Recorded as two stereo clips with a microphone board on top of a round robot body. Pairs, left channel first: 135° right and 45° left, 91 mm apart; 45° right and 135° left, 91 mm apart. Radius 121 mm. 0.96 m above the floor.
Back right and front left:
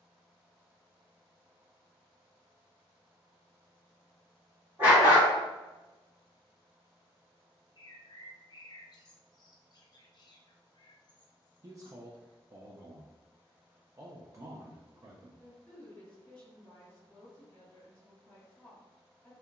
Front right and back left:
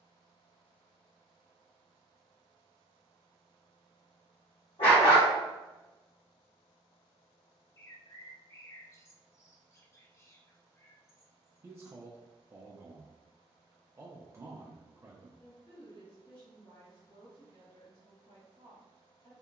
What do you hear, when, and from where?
4.8 s a dog barking: 20° right, 1.5 m
7.8 s a bird: 100° right, 0.5 m
11.6 s a man speaking: 85° left, 0.5 m
15.4 s a woman speaking: 65° right, 1.6 m